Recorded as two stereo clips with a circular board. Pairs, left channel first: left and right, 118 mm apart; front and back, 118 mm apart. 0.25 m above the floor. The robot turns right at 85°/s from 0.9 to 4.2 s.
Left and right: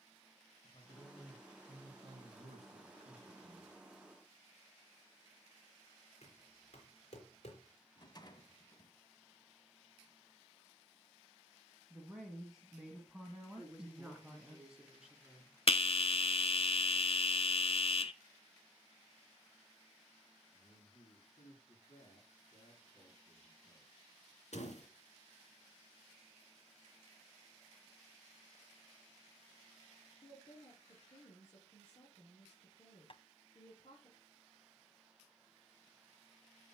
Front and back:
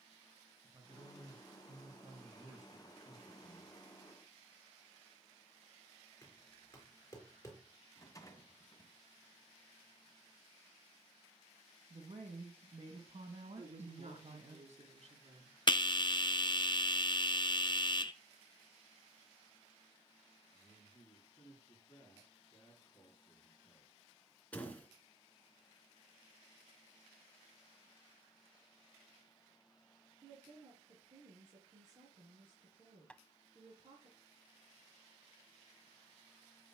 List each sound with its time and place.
0.6 s a man speaking: 125° left, 3.5 m; by 3.7 s 5° left, 3.5 m
6.2 s knocking: 65° left, 4 m
8.0 s a rattle: 50° left, 1.4 m
11.9 s a woman speaking: 175° right, 1.8 m
13.6 s a woman speaking: 175° right, 3.5 m
15.7 s a bell: 50° left, 0.5 m
20.5 s a man speaking: 55° left, 3.5 m
24.5 s a door slam: 75° left, 2.5 m
30.2 s a woman speaking: 140° left, 5 m
33.1 s tapping: 80° left, 0.5 m